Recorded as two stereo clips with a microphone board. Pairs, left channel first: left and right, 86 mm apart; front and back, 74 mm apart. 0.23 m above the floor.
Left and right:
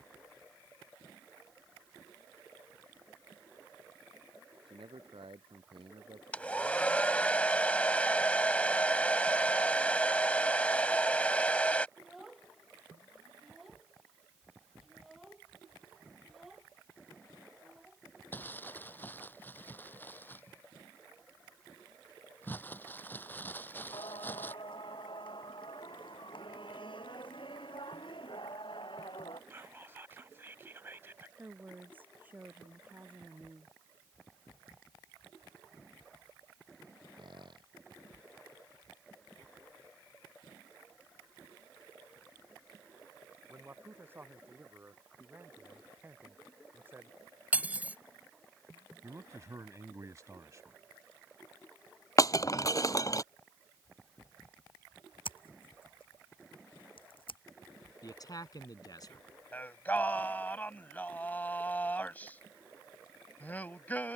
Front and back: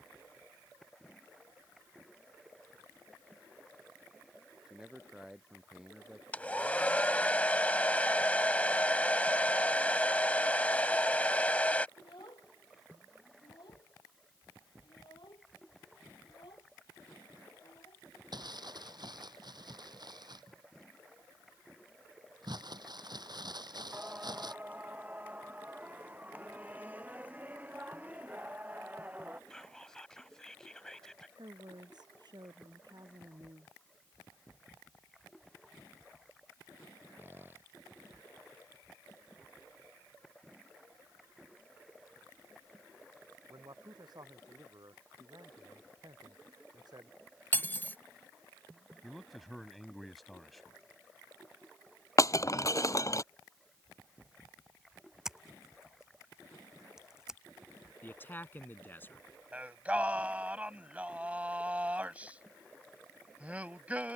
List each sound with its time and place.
4.7 s a man speaking: 100° right
6.3 s a hair dryer: 40° left
12.0 s a child speaking: straight ahead
18.3 s crumpling: 160° left
23.9 s singing: 110° left
29.5 s whispering: 75° right
31.4 s a woman speaking: 160° right
37.2 s a squeak: 120° right
43.5 s a man speaking: 155° right
47.5 s cutlery clinking: 40° right
49.0 s a man speaking: 90° right
52.2 s breaking glass: 40° left
55.2 s scissors: 95° left
58.0 s a man speaking: 55° left
59.5 s singing: 130° left